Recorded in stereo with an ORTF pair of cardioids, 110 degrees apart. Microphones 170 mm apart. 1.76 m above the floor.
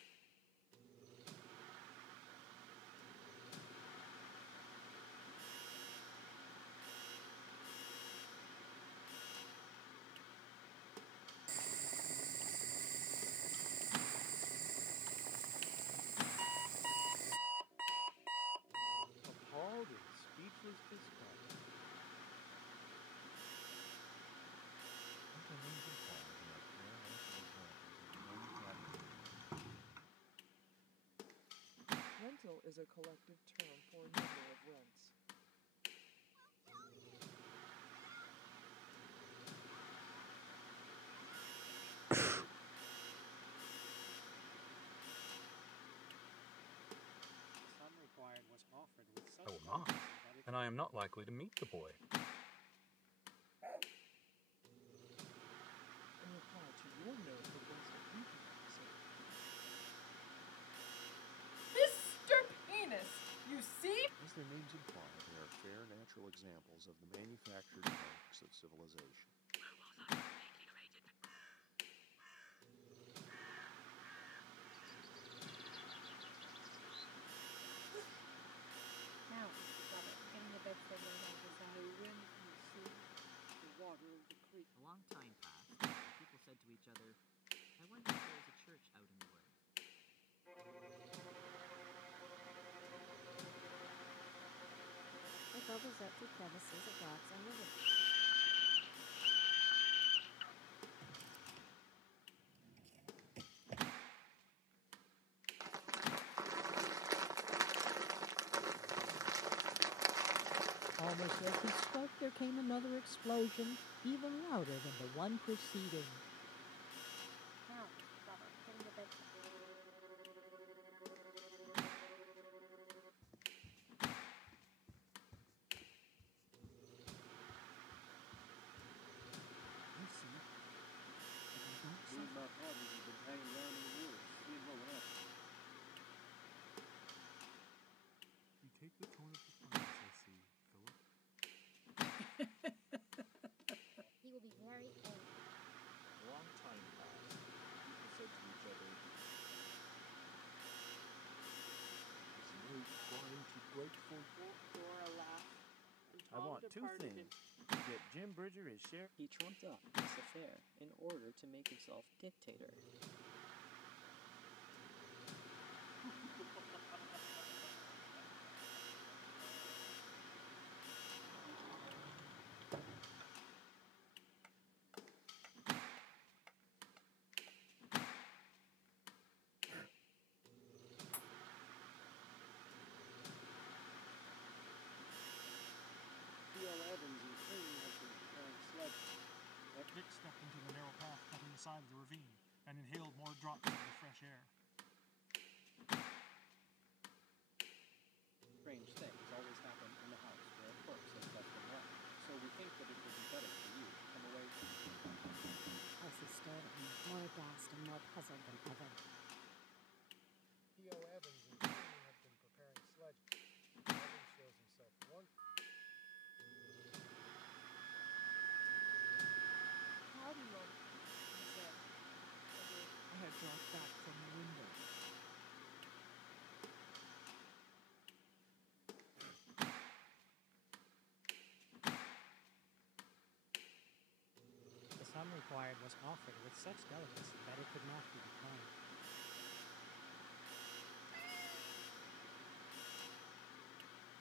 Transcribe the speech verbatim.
Appalled and speechless disgust. Rental is a collective term for a number of rents. Some required was offered with such I will not, and I am not likely to meet the boy. In reply to your note for Winslow Beacon episode. Mister Penis, you see? As their names imply, they are fair, natural examples of the manufactured products of civilization. Now, Robert, getting the bedstead right out of the side. When you see the water of the creek. A long time passed. People said to each other, I wonder if there is a church out in the way. It bubbles up through crevices of rocks on the roof. Almost as he spoke, there came another explosion, even louder than the one preceding. Now, Robert, getting the bedstead. One of my partners has been hanging around in the woods, seeing what would happen. You take the tone of defiance, I see, Philip. He will be very angry. A long time passed. People said to each other, "There's no crime too great for Dora laughed. I want two things. Get Jim Bridger his share. He trumped up this affair in order to make himself dictator. P L Evans and Clean have been preparing sledges. Dick stepped into the narrow path cutting the side of the ravine and inhaled more drops of the fresh air. Strange things always happen in the house where a corpse has left them left, so we think that it would be better for you to come away from the Elsie stared at me, more aghast and more puzzled than ever. P O Evans and Clean have been preparing sledges. Evans shows himself one. Howdy, Mom, he said. I had dropped back from the window. The sum required was offered with such delicacy that it could not be declined.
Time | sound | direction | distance
11.5 | boiling | 55° right | ?
16.4 | an alarm clock | 10° right | ?
19.3 | a man speaking | 55° left | ?
25.3 | a man speaking | 5° right | ?
28.1 | a sliding door | 15° right | ?
32.2 | a woman speaking | 70° right | ?
36.4 | a shout | 20° right | ?
42.1 | breathing | 15° right | ?
47.6 | a man speaking | 45° right | ?
49.5 | a man speaking | 5° right | ?
53.6 | a dog barking | 10° right | ?
56.2 | a woman speaking | 50° right | ?
61.8 | a shout | 45° left | ?
64.2 | a man speaking | 25° right | ?
69.6 | whispering | 5° right | ?
71.2 | a bird | 5° right | ?
77.9 | a sneeze | 60° right | ?
79.3 | a woman speaking | 50° right | ?
81.5 | a man speaking | 60° right | ?
84.8 | a man speaking | 5° right | ?
90.5 | a violin | 5° left | ?
95.5 | a woman speaking | 15° left | ?
97.8 | a scream | 45° left | ?
101.0 | a drawer | 40° right | ?
105.6 | a rattle | 20° right | ?
111.0 | a man speaking | 25° left | ?
117.7 | a woman speaking | 20° right | ?
119.3 | a violin | 25° right | ?
123.2 | footsteps | straight ahead | ?
129.9 | a man speaking | 65° right | ?
132.1 | a man speaking | 10° left | ?
138.6 | a man speaking | 15° right | ?
142.0 | a giggle | 5° left | ?
144.2 | a woman speaking | 25° right | ?
146.2 | a man speaking | 40° right | ?
152.4 | a man speaking | 25° right | ?
154.4 | a woman speaking | 50° right | ?
156.3 | a man speaking | 15° right | ?
159.2 | a man speaking | 30° right | ?
166.0 | laughter | 5° left | ?
171.2 | a sliding door | 30° right | ?
174.4 | a clap | 5° right | ?
179.7 | breathing | 20° right | ?
181.1 | a pop | 10° left | ?
186.5 | a man speaking | straight ahead | ?
189.9 | a man speaking | straight ahead | ?
198.7 | a man speaking | 45° right | ?
204.6 | knocking | 50° right | ?
206.0 | a woman speaking | 30° right | ?
210.8 | a man speaking | straight ahead | ?
215.4 | a flute | 50° right | ?
220.1 | a woman speaking | 5° left | ?
223.1 | a woman speaking | 55° right | ?
229.2 | breathing | 40° right | ?
235.0 | a man speaking | 50° right | ?
241.1 | a cat meowing | 70° right | ?